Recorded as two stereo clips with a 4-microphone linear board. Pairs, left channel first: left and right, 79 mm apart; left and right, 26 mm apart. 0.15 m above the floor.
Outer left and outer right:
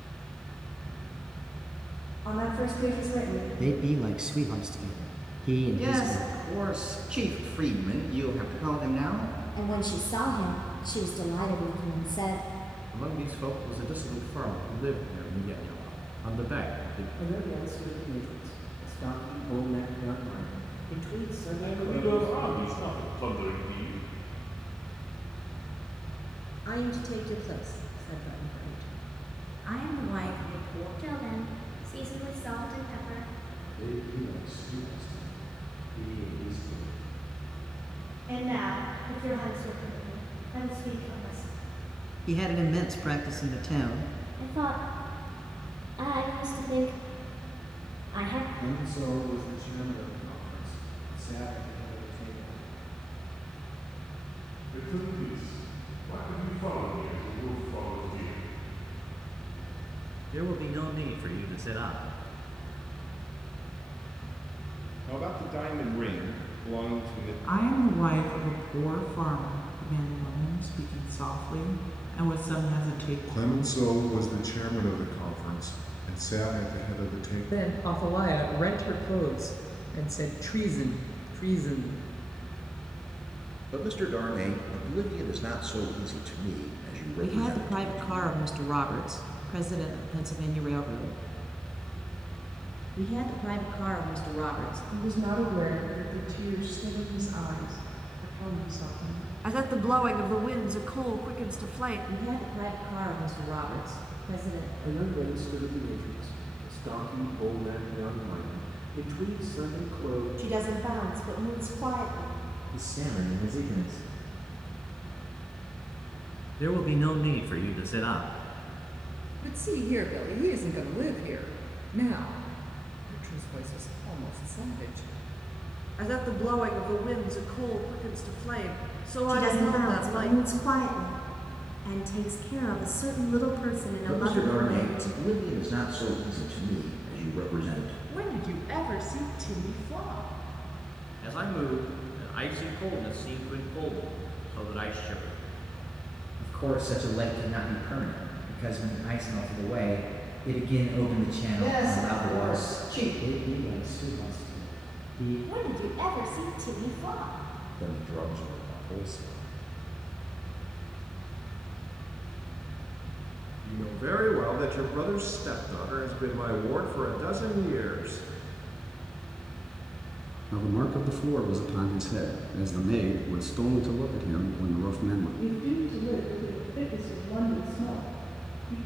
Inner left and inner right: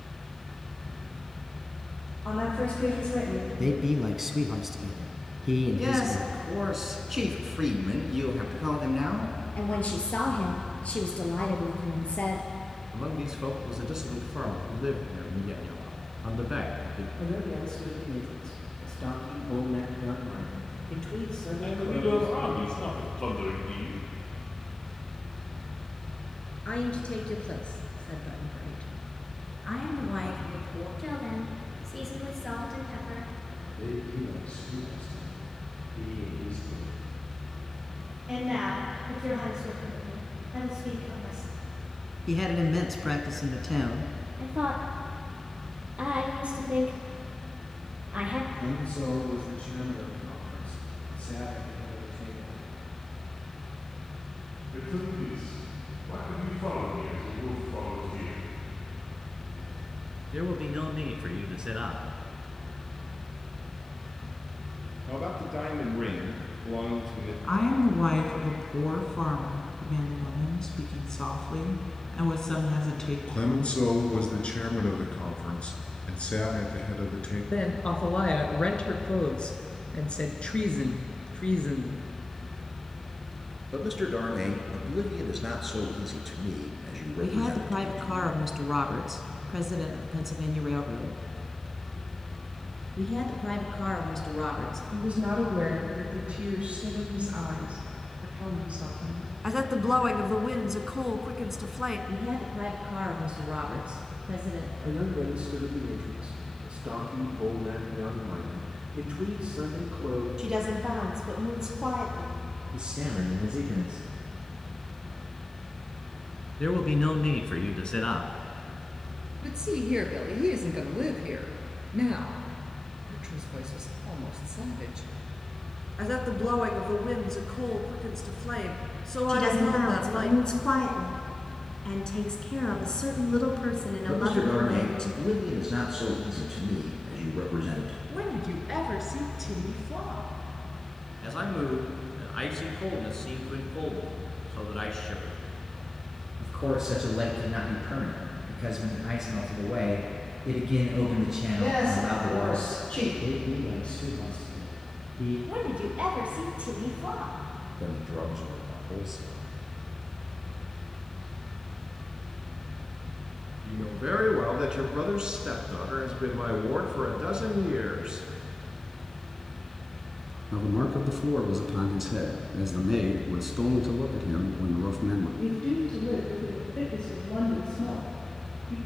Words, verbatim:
On that first page it's written. They'd be like sweethearts together. He and yes, his... Yes, of course. Chief Friedman, you'll have to call them now. And when she saw him, she was delighted with him and said... Among these folk was a distant farmer who lived near Miyaya, on the bank of the... And then the answer to the natives. A stocky, old-necked young man. Between Sunday and the Lord's army is not a plundering deed. I am to take your place, said Button Bright. I am the wife of a poor gentleman, seasoned with salt and pepper. They be like sweethearts. And now, if your eyes are permitted, let us speak of us. He had an immense practice in the town. I thought, I used to think, I have. And so was the chairman of the conference, sat at the head of the table. It took peace. Why did you follow me as the wolf followed you? There will be no need for you to sit up. How about the diamond ring belonging to the... I am the wife of a poor farmer, began the woman, speaking softly and with some hesitation. Clemenceau was the chairman of the conference and sat at the head of the table. Then Athaliah rent her clothes and said, treason, treason. But Mister Darnay, oblivion is not so easy to me as you represent. We had the private car of Mister Roberts, president of the Pennsylvania Railroad. We had the private car of Mister Roberts. He was not aware that the tears stood in his eyes, or told him something. As at the blowing of the winds, a coal quickens to flight. We had the private car of Mister Roberts, president. A young man stood at the entrance, a stocky, old-necked young man, in tweed Sunday clothes. She doesn't bounce, but moves quietly. He stammered in his ignorance. There will be no need for you to sit up. But see here, Billy, he isn't going to live here. Now. Bertram's voice was almost savage. As at the blowing of the winds, a coal quickens to flame, so I doesn't that light. Moves quietly and takes care of a certain little person in a loving way. Mister Darnay, oblivion is not so easy to me as you represent. When did you ever see Timmy fall? As I moved, an icy coldness seemed to enfold me, so that I shivered. Of course, such a lead cannot be permanent, because when the ice melted away, it again opened the channel yes, and allowed the water. Cheap. When did you ever see Timmy fall? Then the drums were wholesale. You know very well that your brother's stepdaughter has been my ward for a dozen years. Now the mark of the floor was upon his head, as the maid was stolen to look at him when the rough men went. He refused to live with the thickest of London smoke. He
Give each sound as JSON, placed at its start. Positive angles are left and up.
{"t": 2.2, "sound": "a woman speaking", "side_deg": 60, "distance_m": 6.0}
{"t": 3.6, "sound": "a man speaking", "side_deg": -10, "distance_m": 1.2}
{"t": 5.8, "sound": "a man speaking", "side_deg": -10, "distance_m": 1.9}
{"t": 9.6, "sound": "a woman speaking", "side_deg": 65, "distance_m": 2.5}
{"t": 12.9, "sound": "a man speaking", "side_deg": -25, "distance_m": 2.0}
{"t": 17.2, "sound": "a man speaking", "side_deg": 35, "distance_m": 4.0}
{"t": 21.6, "sound": "a man speaking", "side_deg": 40, "distance_m": 4.0}
{"t": 26.6, "sound": "a woman speaking", "side_deg": 50, "distance_m": 2.0}
{"t": 29.6, "sound": "a woman speaking", "side_deg": 0, "distance_m": 2.5}
{"t": 31.0, "sound": "a woman speaking", "side_deg": 10, "distance_m": 3.0}
{"t": 33.8, "sound": "a man speaking", "side_deg": 70, "distance_m": 5.5}
{"t": 38.3, "sound": "a woman speaking", "side_deg": -25, "distance_m": 3.5}
{"t": 42.3, "sound": "a man speaking", "side_deg": 5, "distance_m": 1.2}
{"t": 44.4, "sound": "a woman speaking", "side_deg": -60, "distance_m": 3.5}
{"t": 48.5, "sound": "a man speaking", "side_deg": 70, "distance_m": 5.5}
{"t": 54.7, "sound": "a man speaking", "side_deg": 80, "distance_m": 7.5}
{"t": 60.3, "sound": "a man speaking", "side_deg": -40, "distance_m": 1.9}
{"t": 65.1, "sound": "a man speaking", "side_deg": 0, "distance_m": 3.0}
{"t": 67.4, "sound": "a woman speaking", "side_deg": 25, "distance_m": 1.5}
{"t": 73.3, "sound": "a man speaking", "side_deg": 50, "distance_m": 2.0}
{"t": 77.5, "sound": "a woman speaking", "side_deg": 45, "distance_m": 1.8}
{"t": 83.7, "sound": "a man speaking", "side_deg": -10, "distance_m": 2.5}
{"t": 87.2, "sound": "a woman speaking", "side_deg": -5, "distance_m": 1.2}
{"t": 93.0, "sound": "a woman speaking", "side_deg": 15, "distance_m": 2.5}
{"t": 94.9, "sound": "a woman speaking", "side_deg": -70, "distance_m": 5.0}
{"t": 99.4, "sound": "a woman speaking", "side_deg": -15, "distance_m": 1.1}
{"t": 102.1, "sound": "a woman speaking", "side_deg": -45, "distance_m": 1.8}
{"t": 104.8, "sound": "a man speaking", "side_deg": -55, "distance_m": 5.5}
{"t": 110.4, "sound": "a woman speaking", "side_deg": -30, "distance_m": 3.5}
{"t": 112.7, "sound": "a man speaking", "side_deg": -50, "distance_m": 2.0}
{"t": 116.6, "sound": "a man speaking", "side_deg": 35, "distance_m": 1.3}
{"t": 119.4, "sound": "a woman speaking", "side_deg": -30, "distance_m": 2.0}
{"t": 126.0, "sound": "a woman speaking", "side_deg": 15, "distance_m": 1.7}
{"t": 129.3, "sound": "a woman speaking", "side_deg": 35, "distance_m": 1.7}
{"t": 134.1, "sound": "a man speaking", "side_deg": -15, "distance_m": 1.9}
{"t": 138.1, "sound": "a woman speaking", "side_deg": -10, "distance_m": 2.5}
{"t": 141.2, "sound": "a man speaking", "side_deg": 15, "distance_m": 2.0}
{"t": 146.4, "sound": "a man speaking", "side_deg": -5, "distance_m": 3.0}
{"t": 151.6, "sound": "a man speaking", "side_deg": 60, "distance_m": 5.5}
{"t": 153.2, "sound": "a man speaking", "side_deg": 60, "distance_m": 4.5}
{"t": 155.5, "sound": "a woman speaking", "side_deg": -65, "distance_m": 4.0}
{"t": 157.8, "sound": "a man speaking", "side_deg": -10, "distance_m": 2.5}
{"t": 163.7, "sound": "a man speaking", "side_deg": -35, "distance_m": 2.0}
{"t": 170.5, "sound": "a man speaking", "side_deg": -10, "distance_m": 1.6}
{"t": 175.4, "sound": "a woman speaking", "side_deg": 40, "distance_m": 3.0}